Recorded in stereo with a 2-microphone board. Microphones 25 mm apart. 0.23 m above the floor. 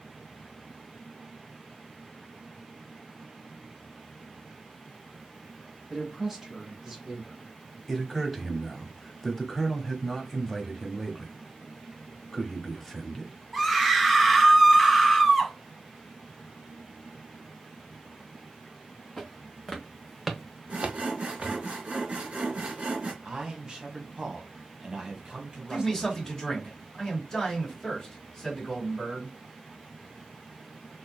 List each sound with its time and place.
5.9 s a man speaking: 5° right (ahead or behind), 1.4 m
7.9 s a man speaking: 10° left (ahead or behind), 1.0 m
13.5 s a scream: 5° right (ahead or behind), 1.3 m
19.2 s footsteps: 20° left (ahead or behind), 1.9 m; by 21.6 s 55° right (ahead or behind), 1.1 m
20.7 s sawing: 70° right (ahead or behind), 1.6 m
23.2 s a man speaking: 35° right (ahead or behind), 1.2 m
25.7 s a man speaking: 25° left (ahead or behind), 2.5 m